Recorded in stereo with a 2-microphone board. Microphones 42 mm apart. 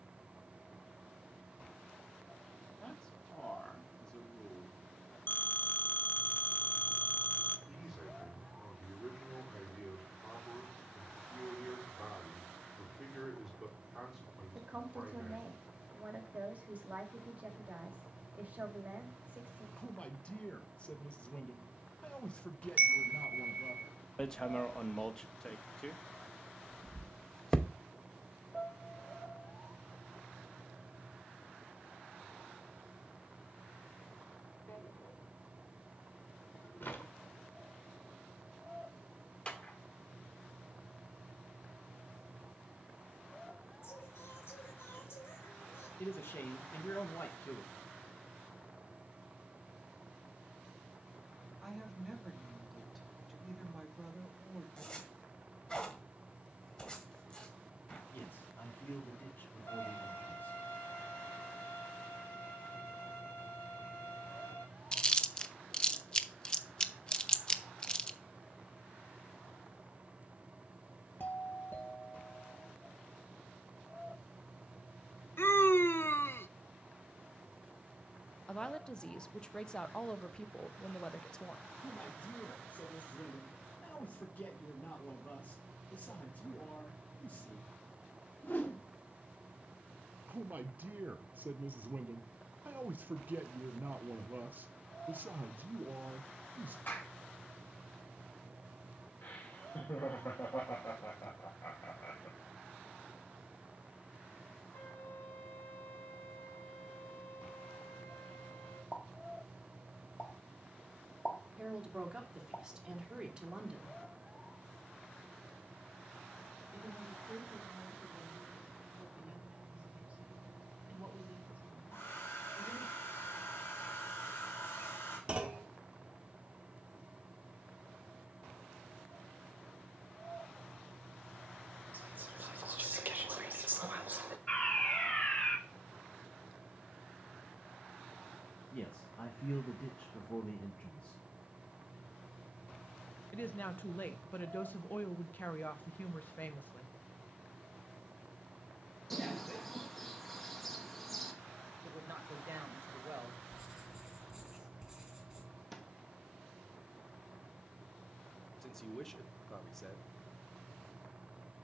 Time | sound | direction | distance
2.8 | a man speaking | 20° left (ahead or behind) | 2.5 m
5.3 | a phone ringing | 55° left (ahead or behind) | 0.7 m
7.7 | a man speaking | 10° right (ahead or behind) | 4 m
14.5 | a woman speaking | 35° right (ahead or behind) | 2 m
19.8 | a man speaking | 30° left (ahead or behind) | 1.2 m
22.8 | a chime | 40° right (ahead or behind) | 1.5 m
24.2 | hammering | 20° left (ahead or behind) | 0.6 m
28.5 | a piano | 20° left (ahead or behind) | 4 m
34.7 | a drawer | 60° left (ahead or behind) | 1.6 m
39.5 | a clap | 30° left (ahead or behind) | 2 m
43.8 | singing | 75° left (ahead or behind) | 3 m
46.0 | a man speaking | 65° left (ahead or behind) | 1.4 m
51.6 | a woman speaking | 5° right (ahead or behind) | 2.5 m
54.8 | a zipper | 20° left (ahead or behind) | 2 m
58.1 | a man speaking | 55° left (ahead or behind) | 2.5 m
59.7 | a violin | 70° left (ahead or behind) | 3 m
64.9 | chewing | 20° left (ahead or behind) | 0.6 m
71.2 | a doorbell | 50° left (ahead or behind) | 1.8 m
75.4 | a scream | 65° left (ahead or behind) | 0.6 m
78.5 | a woman speaking | 20° left (ahead or behind) | 0.6 m
81.8 | a man speaking | 40° left (ahead or behind) | 4 m
88.4 | a whoosh | 45° left (ahead or behind) | 2.5 m
90.3 | a man speaking | 45° right (ahead or behind) | 0.7 m
96.9 | a clap | 50° left (ahead or behind) | 5 m
99.2 | laughter | 80° left | 1.5 m
104.7 | a flute | 75° left (ahead or behind) | 3 m
108.9 | a pop | 45° left (ahead or behind) | 1.5 m
111.6 | a woman speaking | 20° right (ahead or behind) | 2.5 m
116.7 | a woman speaking | 35° right (ahead or behind) | 3 m
121.9 | a hair dryer | 80° left | 3 m
125.3 | a clunk | 25° right (ahead or behind) | 1.1 m
131.9 | whispering | 50° right (ahead or behind) | 1.2 m
134.5 | a fire alarm | 30° left (ahead or behind) | 6 m
138.7 | a man speaking | 35° left (ahead or behind) | 0.8 m
143.3 | a woman speaking | 40° left (ahead or behind) | 0.9 m
149.1 | a bird | 5° left (ahead or behind) | 1.8 m
151.8 | a man speaking | 60° right (ahead or behind) | 1.1 m
153.5 | writing | 10° right (ahead or behind) | 2.5 m
155.7 | a snare drum | 5° left (ahead or behind) | 1.5 m
158.6 | a man speaking | 10° left (ahead or behind) | 0.9 m